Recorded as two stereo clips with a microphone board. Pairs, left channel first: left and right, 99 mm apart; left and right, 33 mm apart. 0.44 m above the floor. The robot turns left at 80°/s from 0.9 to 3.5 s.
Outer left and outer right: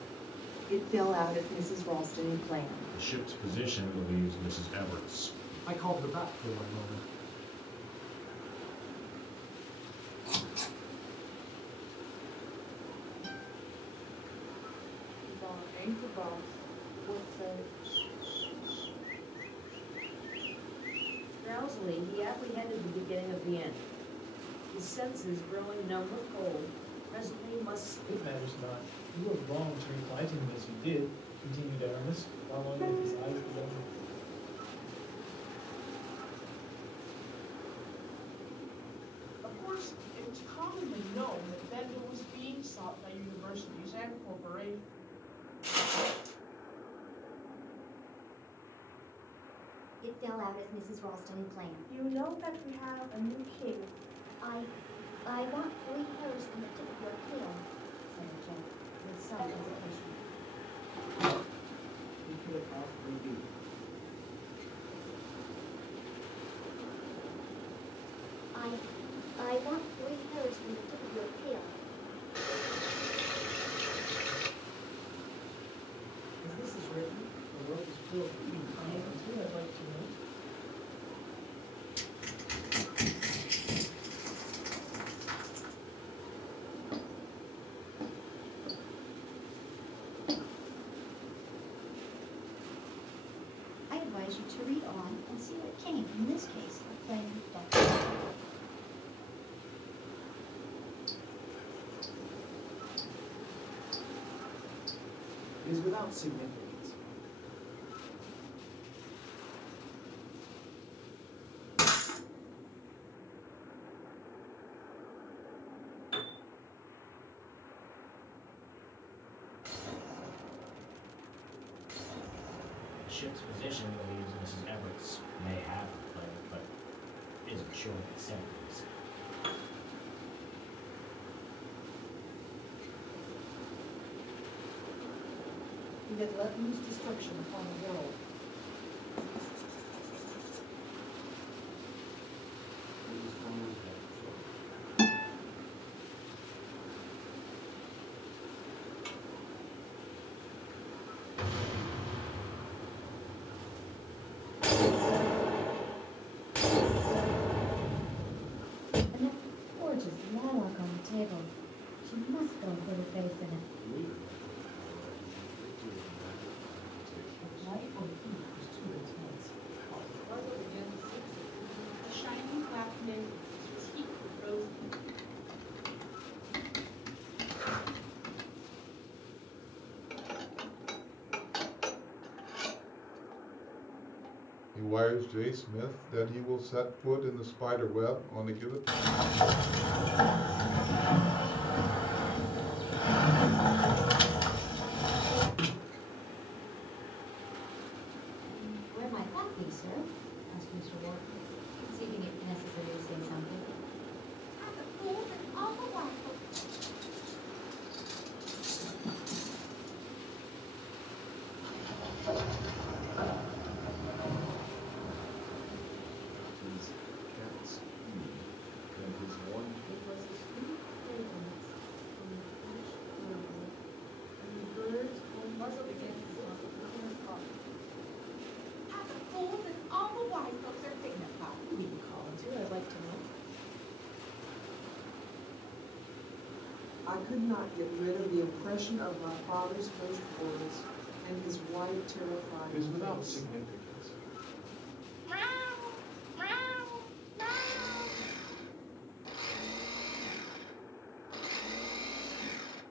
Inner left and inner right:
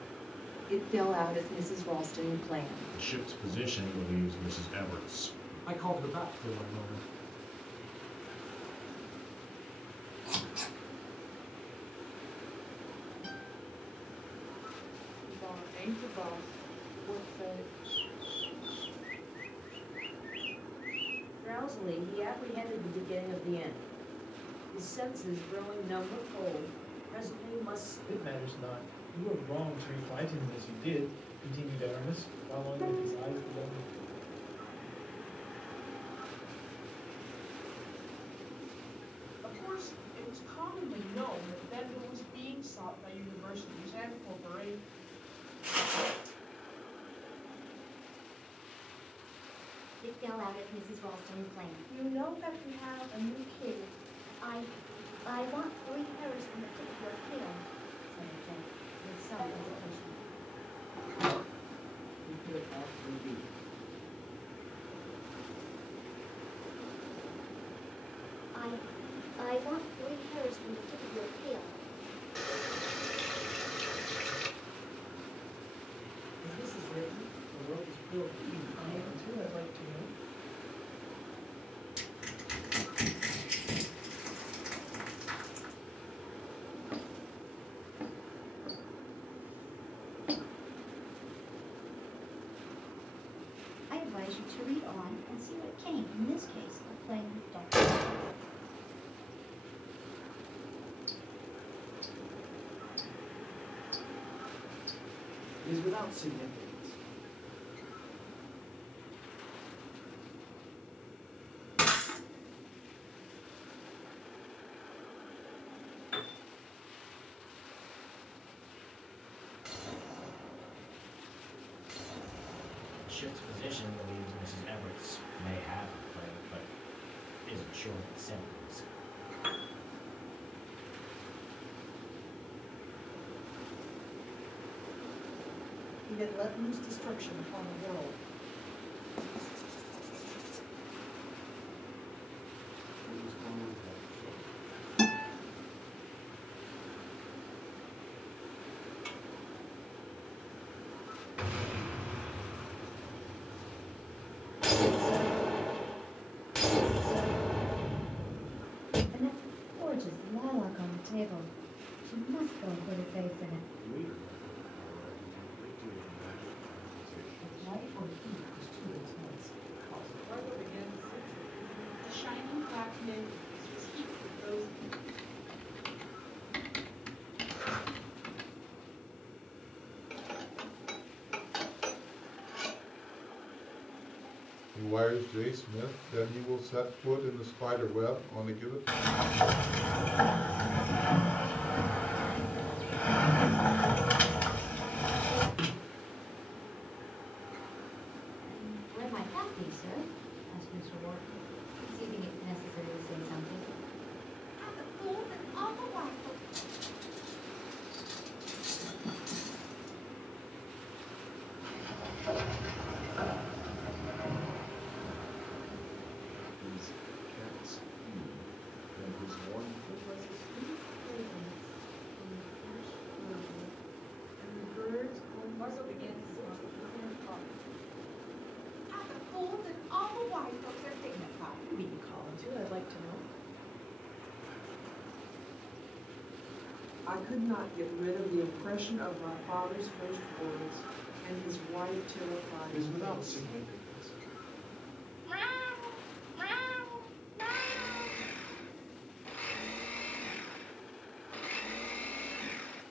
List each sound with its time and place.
0.7 s a woman speaking: 20° right (ahead or behind), 0.7 m; by 2.9 s 25° left (ahead or behind), 0.7 m
2.9 s a man speaking: 80° left, 1.3 m; by 5.6 s 35° left, 1.3 m
5.7 s a man speaking: 10° left (ahead or behind), 1.3 m
10.2 s scissors: 25° right (ahead or behind), 2.5 m
13.2 s a guitar: 40° right (ahead or behind), 1.8 m
15.3 s a woman speaking: 25° left (ahead or behind), 0.9 m
17.8 s a bird: 35° left (ahead or behind), 0.6 m
21.4 s a woman speaking: 5° right (ahead or behind), 1.8 m
28.1 s a man speaking: 40° left (ahead or behind), 1.4 m
32.8 s a piano: 5° right (ahead or behind), 1.4 m
39.4 s a woman speaking: 10° left (ahead or behind), 2.0 m
45.6 s crumpling: 30° right (ahead or behind), 2 m
50.0 s a woman speaking: 30° right (ahead or behind), 1.0 m
51.9 s a woman speaking: 15° left (ahead or behind), 1.6 m
54.4 s a woman speaking: 35° left (ahead or behind), 1.7 m
59.4 s a drawer: 5° right (ahead or behind), 0.8 m
62.3 s a man speaking: 20° right (ahead or behind), 2.5 m
68.5 s a woman speaking: 10° left (ahead or behind), 0.8 m
72.3 s a running tap: 10° left (ahead or behind), 0.9 m
76.4 s a man speaking: 5° right (ahead or behind), 2 m
78.4 s a woman speaking: 25° right (ahead or behind), 1.0 m
82.0 s crushing: 20° right (ahead or behind), 2.5 m
86.9 s a squeak: 45° right (ahead or behind), 0.7 m
93.9 s a woman speaking: 30° right (ahead or behind), 1.8 m
97.7 s a gunshot: 5° left (ahead or behind), 0.7 m
101.1 s ticking: 55° left (ahead or behind), 1.4 m
105.6 s a man speaking: 30° right (ahead or behind), 1.3 m
111.8 s breaking glass: 30° left (ahead or behind), 1.1 m
116.1 s a piano: 50° left (ahead or behind), 1.4 m
119.6 s an explosion: 15° right (ahead or behind), 0.6 m
123.0 s a man speaking: 10° right (ahead or behind), 2.5 m
129.4 s a piano: 60° right (ahead or behind), 0.6 m
136.1 s a woman speaking: 15° left (ahead or behind), 1.5 m
139.2 s writing: 15° left (ahead or behind), 0.5 m
143.1 s a man speaking: 35° right (ahead or behind), 2 m
145.0 s a guitar: 10° left (ahead or behind), 1.2 m
149.1 s a snare drum: 5° right (ahead or behind), 2 m
151.4 s an explosion: 40° right (ahead or behind), 2 m
154.6 s an explosion: 10° left (ahead or behind), 0.7 m
159.1 s a woman speaking: 50° right (ahead or behind), 2.5 m
163.8 s a man speaking: 45° right (ahead or behind), 2 m
167.4 s a woman speaking: 10° right (ahead or behind), 2.5 m
170.3 s a man speaking: 45° right (ahead or behind), 2 m
172.0 s a woman speaking: 20° right (ahead or behind), 2 m
174.8 s typing on a keyboard: 35° left (ahead or behind), 0.6 m
177.5 s a zipper: 15° left (ahead or behind), 0.8 m
180.1 s dishes clattering: centre (ahead or behind), 0.7 m
184.8 s a man speaking: 5° left (ahead or behind), 0.9 m
188.9 s a sliding door: 55° left (ahead or behind), 0.7 m
195.6 s writing: 20° right (ahead or behind), 1.6 m
198.4 s a woman speaking: 50° left (ahead or behind), 1.6 m
204.6 s a woman speaking: 20° left (ahead or behind), 1.2 m
206.5 s cutlery clinking: centre (ahead or behind), 2 m
211.6 s a sliding door: 45° right (ahead or behind), 1.8 m
216.6 s a man speaking: 20° right (ahead or behind), 0.8 m
219.8 s a woman speaking: 5° left (ahead or behind), 1.8 m
225.6 s a man speaking: 15° right (ahead or behind), 1.0 m
228.9 s a woman speaking: centre (ahead or behind), 1.8 m
231.7 s a woman speaking: 30° right (ahead or behind), 0.8 m
237.1 s a woman speaking: 40° right (ahead or behind), 1.1 m
242.7 s a man speaking: 15° right (ahead or behind), 1.0 m
245.2 s a cat meowing: 10° right (ahead or behind), 0.7 m
247.4 s a blender: 45° left (ahead or behind), 0.6 m